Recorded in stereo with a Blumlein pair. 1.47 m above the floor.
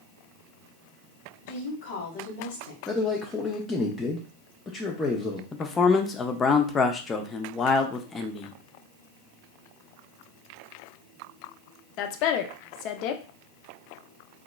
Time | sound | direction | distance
1.4 | a woman speaking | 60° left | 2.5 m
2.9 | a man speaking | 15° left | 0.7 m
5.5 | a man speaking | 20° left | 0.6 m
12.0 | a woman speaking | 40° left | 0.6 m